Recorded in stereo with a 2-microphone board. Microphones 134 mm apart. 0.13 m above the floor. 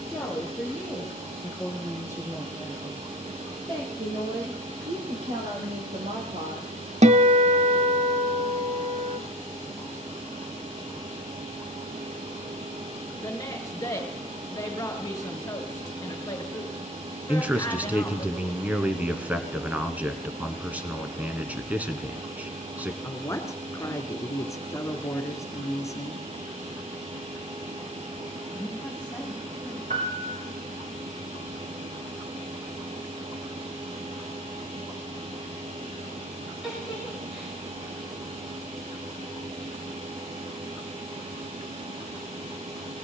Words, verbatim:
Ciao, so io before we went to the medical. Thanks, Leroy. You can count on me for my part. The next day, they brought me some toast and a plate of food. Interest is taken to mean merely the effect of an object upon personal advantage or disadvantage. Sig- A what? Cried the idiot's fellow boarders in unison.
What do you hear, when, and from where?
0.1 s a woman speaking: 5° left (ahead or behind), 3.5 m; by 6.7 s 60° right (ahead or behind), 4 m
7.0 s a guitar: 60° right (ahead or behind), 0.5 m
13.2 s a woman speaking: 25° left (ahead or behind), 2.5 m
17.3 s a man speaking: 10° right (ahead or behind), 1.1 m
23.0 s a woman speaking: 25° left (ahead or behind), 1.9 m
28.5 s a woman speaking: 15° left (ahead or behind), 5.5 m
29.9 s a piano: 75° right (ahead or behind), 3 m
36.6 s a giggle: centre (ahead or behind), 5 m